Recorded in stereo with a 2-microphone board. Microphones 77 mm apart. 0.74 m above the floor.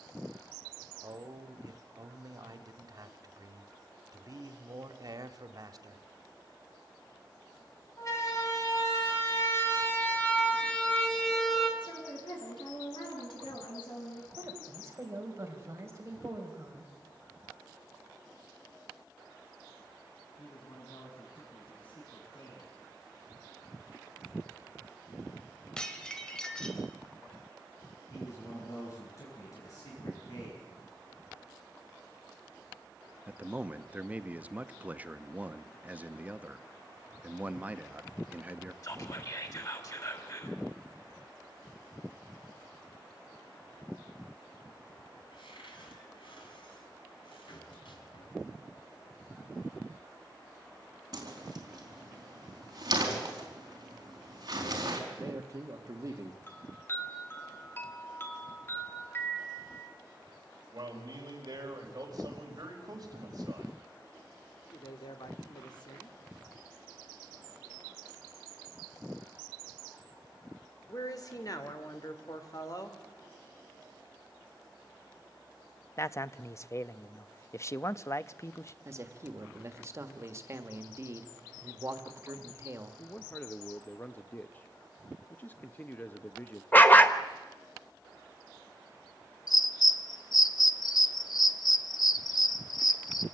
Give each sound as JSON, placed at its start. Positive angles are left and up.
{"t": 1.0, "sound": "a man speaking", "side_deg": -50, "distance_m": 1.4}
{"t": 8.0, "sound": "a siren", "side_deg": 40, "distance_m": 5.0}
{"t": 11.8, "sound": "a woman speaking", "side_deg": 75, "distance_m": 8.5}
{"t": 14.4, "sound": "a woman speaking", "side_deg": -35, "distance_m": 4.0}
{"t": 20.4, "sound": "a man speaking", "side_deg": 80, "distance_m": 7.0}
{"t": 25.8, "sound": "dishes clattering", "side_deg": 10, "distance_m": 2.0}
{"t": 28.1, "sound": "a man speaking", "side_deg": 40, "distance_m": 9.0}
{"t": 33.3, "sound": "a man speaking", "side_deg": -20, "distance_m": 0.7}
{"t": 38.8, "sound": "whispering", "side_deg": 45, "distance_m": 3.5}
{"t": 45.3, "sound": "a cupboard door", "side_deg": 80, "distance_m": 4.0}
{"t": 51.1, "sound": "a whoosh", "side_deg": -55, "distance_m": 4.5}
{"t": 55.1, "sound": "a man speaking", "side_deg": -45, "distance_m": 1.6}
{"t": 56.5, "sound": "a chime", "side_deg": 30, "distance_m": 2.0}
{"t": 60.7, "sound": "a man speaking", "side_deg": -50, "distance_m": 4.5}
{"t": 64.7, "sound": "a man speaking", "side_deg": 60, "distance_m": 1.6}
{"t": 70.9, "sound": "a woman speaking", "side_deg": 50, "distance_m": 2.5}
{"t": 76.0, "sound": "a man speaking", "side_deg": 35, "distance_m": 0.6}
{"t": 78.8, "sound": "a man speaking", "side_deg": -35, "distance_m": 1.5}
{"t": 83.0, "sound": "a man speaking", "side_deg": 25, "distance_m": 0.6}
{"t": 86.7, "sound": "a dog barking", "side_deg": 25, "distance_m": 1.1}
{"t": 89.5, "sound": "a bird", "side_deg": 50, "distance_m": 1.0}